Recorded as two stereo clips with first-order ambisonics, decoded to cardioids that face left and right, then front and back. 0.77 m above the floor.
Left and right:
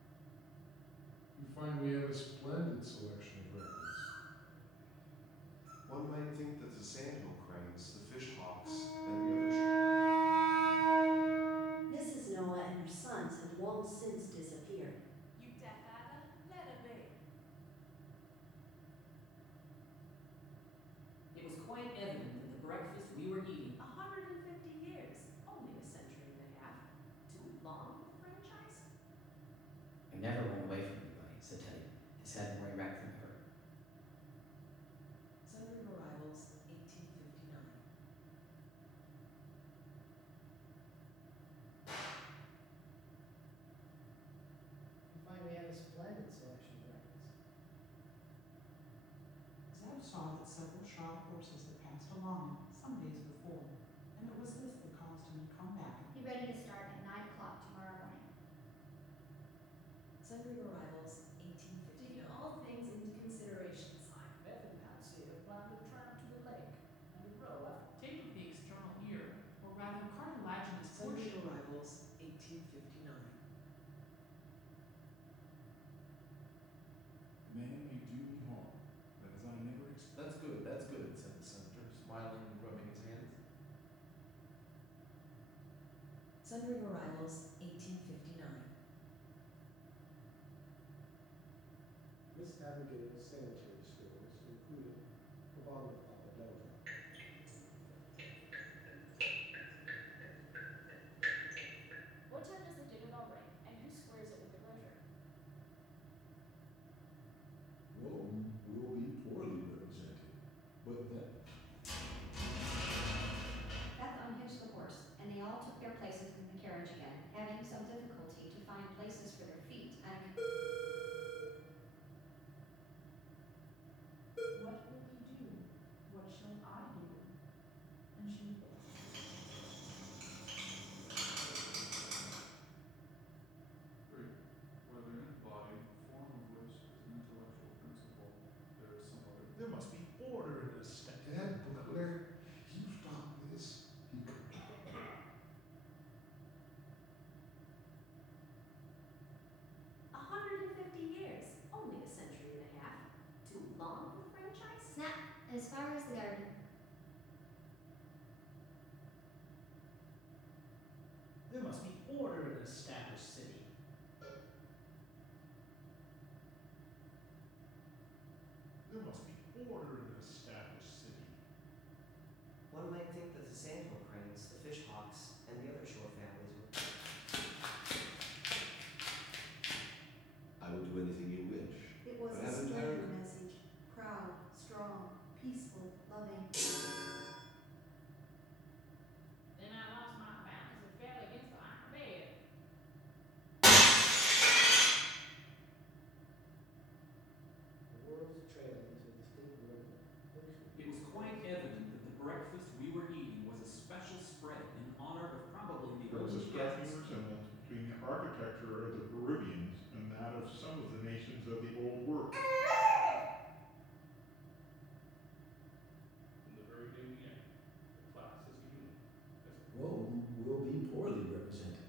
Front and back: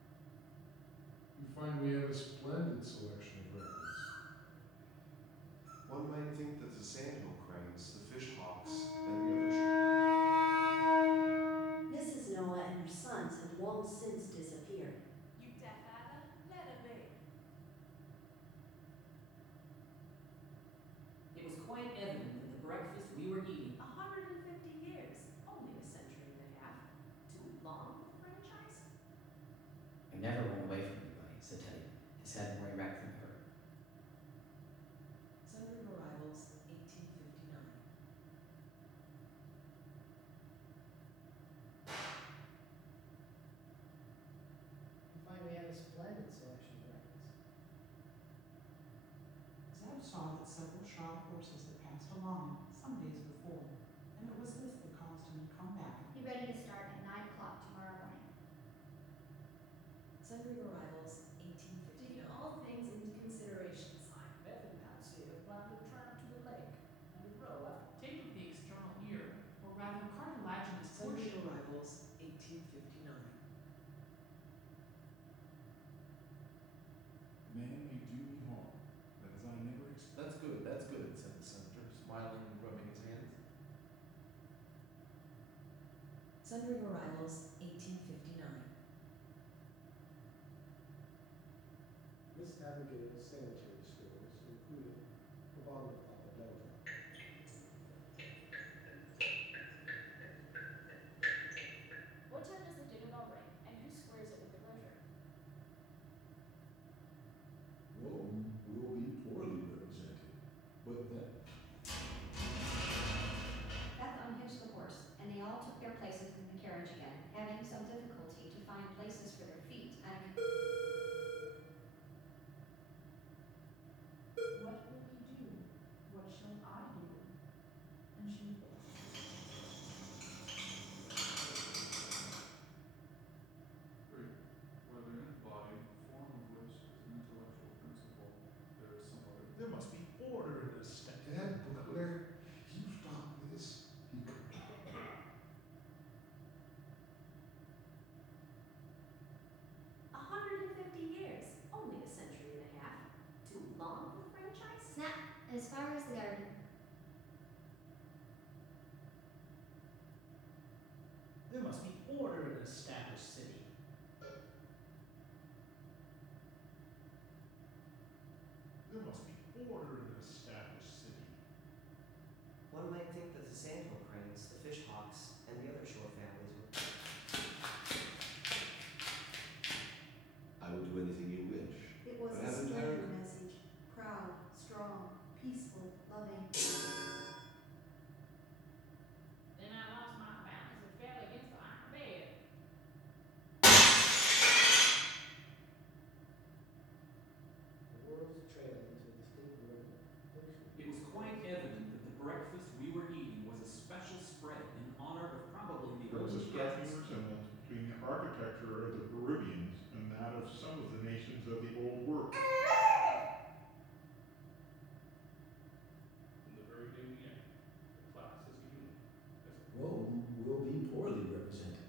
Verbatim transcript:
We find we have a splendid selection of records. One might think that the sandhill cranes, the fish hawks, and the other... Missus Noah and her sons have long since disappeared. You deaf, Ada? Let her be. It was quite evident that the breakfast we were eating... one hundred fifty years, only a century and a half. Too long for the franchise? I never went away from anybody, said Teddy, his head more erect than ever. Southern arrivals, eighteen fifty-nine. We find we have a splendid selection of records. Zeb saw that several shod horses had passed along some days before, and it was this that caused him to come back. Be ready to start at nine o'clock tomorrow morning. Southern arrivals, eighteen fifty. Taking all things into consideration, Simon, Bevan Patsy have planned a trip to the lake and a row after taking the external ear, or rather cartilaginous portion. Southern arrivals, eighteen fifty-nine. Man may do me harm, but as I never expected. That's good, that's good, said the senator, smiling and rubbing his hands. Southern arrivals, eighteen fifty-nine. Miss Abigail's sanitary stores included the bottom of Papa Delta. What time does the dinner bell ring, and who squares it with the grocer? Rome will be poorly represented, but then... Beth unhitched the horse, and they all took their places in the carriage again, having some difficulty to find places for their feet and... What will he do? What shall I do? And she thought. Three. Whether in body, form of which is an intellectual principle, there is some other. There must be order in this step. Dad, Butler, you stop this. He could. one hundred fifty years, only a century and a half. Too long for the franchise? Snap, as far as the garden. There must be order in an established city. There must be order in an established city. One might think that the sandhill cranes, the fish hawks, and the other shore families were... I will do anything you wish. It was but a splendid message. Proud, strong, peaceful, loving. Then I lost my balance and fell against the iron bed. The world's trailed into a distinct rhythm. It was quite evident that the breakfast we were eating was a special spread in honor of probably the There was a striking resemblance between the architecture of the Peruvians and that of some of the nations of the old world. From the very beginning, the class is a unit. Rome will be poorly represented,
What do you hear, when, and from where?
1.4 s a man speaking: 35° left, 1.8 m
3.6 s a bird: 90° right, 0.8 m
5.9 s a man speaking: 140° left, 0.8 m
8.6 s a flute: 20° left, 1.1 m
11.9 s a woman speaking: 65° right, 2.0 m
15.4 s a woman speaking: 15° left, 0.6 m
21.3 s a man speaking: 95° left, 1.2 m
23.8 s a woman speaking: 20° left, 1.0 m
30.1 s a man speaking: 35° left, 1.4 m
35.5 s a woman speaking: 135° left, 0.6 m
41.9 s a gunshot: 110° left, 1.6 m
45.1 s a man speaking: 50° right, 0.9 m
49.7 s a woman speaking: 105° left, 1.5 m
56.1 s a woman speaking: 20° left, 1.4 m
60.2 s a woman speaking: 125° left, 0.8 m
62.0 s a woman speaking: 45° left, 1.1 m
64.4 s a man speaking: 115° right, 0.8 m
68.0 s a woman speaking: 80° left, 0.9 m
70.9 s a woman speaking: 15° left, 1.6 m
77.5 s a man speaking: 120° left, 1.4 m
80.2 s a man speaking: 165° right, 0.7 m
86.4 s a woman speaking: 160° left, 0.6 m
92.3 s a man speaking: 50° right, 1.0 m
96.9 s dripping: 60° right, 1.4 m
102.3 s a woman speaking: 75° right, 1.4 m
107.9 s a man speaking: 85° left, 0.6 m
111.3 s a rattle: 30° left, 0.8 m
114.0 s a woman speaking: 50° right, 1.9 m
120.4 s a phone ringing: 175° left, 0.8 m
124.6 s a woman speaking: 40° left, 0.6 m
128.6 s writing: 80° right, 2.0 m
134.1 s a man speaking: 105° left, 1.3 m
139.6 s a man speaking: 15° right, 0.6 m
141.2 s a man speaking: 70° left, 1.0 m
144.5 s a cough: 40° right, 1.2 m
150.1 s a woman speaking: 125° left, 1.0 m
154.9 s a woman speaking: 125° left, 1.3 m
161.5 s a man speaking: 170° left, 1.0 m
164.2 s a cowbell: 5° left, 1.3 m
168.9 s a man speaking: 55° right, 0.9 m
172.7 s a man speaking: 165° right, 1.0 m
176.7 s crumpling: 45° left, 0.6 m
180.6 s a man speaking: 110° left, 1.2 m
182.1 s a woman speaking: 25° right, 1.2 m
186.5 s a chime: 5° left, 0.6 m
189.5 s a woman speaking: 175° left, 1.0 m
193.6 s breaking glass: 5° right, 1.2 m
197.9 s a man speaking: 30° right, 1.5 m
200.8 s a man speaking: 80° left, 1.3 m
206.1 s a man speaking: 170° right, 1.0 m
212.3 s a baby crying: 165° right, 1.1 m
216.4 s a man speaking: 115° right, 0.8 m
219.7 s a man speaking: straight ahead, 0.8 m